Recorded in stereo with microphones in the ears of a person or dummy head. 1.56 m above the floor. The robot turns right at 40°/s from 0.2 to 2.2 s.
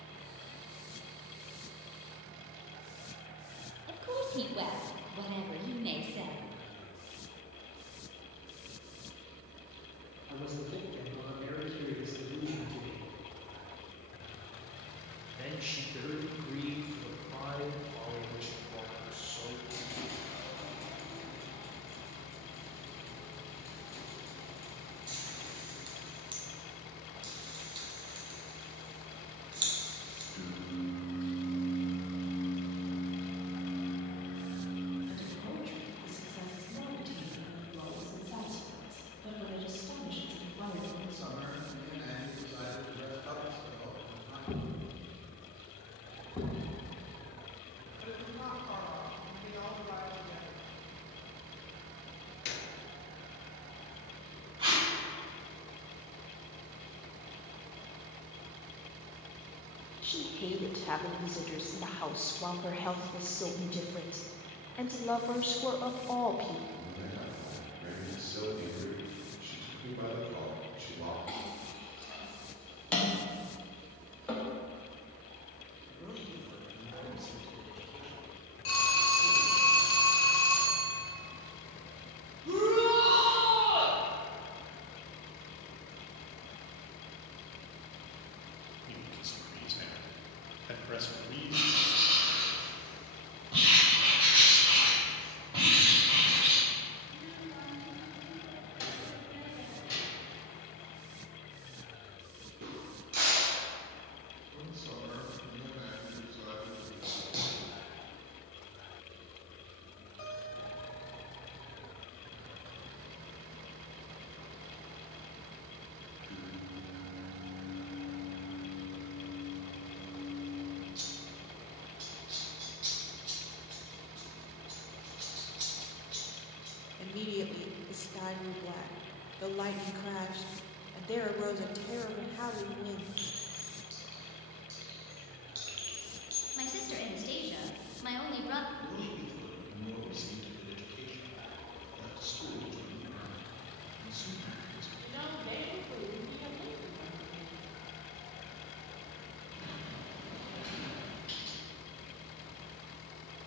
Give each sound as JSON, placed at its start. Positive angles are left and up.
{"t": 3.9, "sound": "a woman speaking", "side_deg": -30, "distance_m": 0.6}
{"t": 10.3, "sound": "a man speaking", "side_deg": -30, "distance_m": 2.5}
{"t": 15.4, "sound": "a man speaking", "side_deg": -5, "distance_m": 0.7}
{"t": 19.7, "sound": "a squeak", "side_deg": 15, "distance_m": 0.7}
{"t": 25.1, "sound": "frying", "side_deg": -35, "distance_m": 1.4}
{"t": 30.3, "sound": "singing", "side_deg": 60, "distance_m": 1.6}
{"t": 35.1, "sound": "a woman speaking", "side_deg": 0, "distance_m": 1.8}
{"t": 40.9, "sound": "a man speaking", "side_deg": -10, "distance_m": 2.5}
{"t": 44.5, "sound": "a thud", "side_deg": 15, "distance_m": 1.5}
{"t": 48.0, "sound": "a woman speaking", "side_deg": 40, "distance_m": 1.3}
{"t": 52.5, "sound": "a gunshot", "side_deg": 60, "distance_m": 0.6}
{"t": 54.6, "sound": "tape being pulled", "side_deg": -25, "distance_m": 1.9}
{"t": 60.0, "sound": "a woman speaking", "side_deg": 10, "distance_m": 0.5}
{"t": 66.8, "sound": "a man speaking", "side_deg": -50, "distance_m": 1.5}
{"t": 71.3, "sound": "a clink", "side_deg": 10, "distance_m": 1.3}
{"t": 75.9, "sound": "a man speaking", "side_deg": 0, "distance_m": 1.2}
{"t": 78.7, "sound": "a phone ringing", "side_deg": 70, "distance_m": 1.6}
{"t": 82.4, "sound": "a shout", "side_deg": -35, "distance_m": 1.2}
{"t": 88.9, "sound": "a man speaking", "side_deg": 55, "distance_m": 1.0}
{"t": 91.5, "sound": "writing", "side_deg": -30, "distance_m": 2.5}
{"t": 97.0, "sound": "a child speaking", "side_deg": 20, "distance_m": 2.5}
{"t": 102.6, "sound": "a crack", "side_deg": -60, "distance_m": 1.3}
{"t": 104.5, "sound": "a man speaking", "side_deg": -45, "distance_m": 2.5}
{"t": 107.0, "sound": "writing", "side_deg": -25, "distance_m": 1.6}
{"t": 110.2, "sound": "a guitar", "side_deg": 50, "distance_m": 1.2}
{"t": 116.3, "sound": "singing", "side_deg": 75, "distance_m": 1.0}
{"t": 121.0, "sound": "scissors", "side_deg": -50, "distance_m": 2.0}
{"t": 127.0, "sound": "a woman speaking", "side_deg": 20, "distance_m": 0.6}
{"t": 133.2, "sound": "a clink", "side_deg": -15, "distance_m": 0.5}
{"t": 136.6, "sound": "a woman speaking", "side_deg": 60, "distance_m": 0.9}
{"t": 138.7, "sound": "a man speaking", "side_deg": 50, "distance_m": 1.9}
{"t": 145.0, "sound": "a woman speaking", "side_deg": -20, "distance_m": 1.0}
{"t": 149.5, "sound": "a sliding door", "side_deg": 10, "distance_m": 1.7}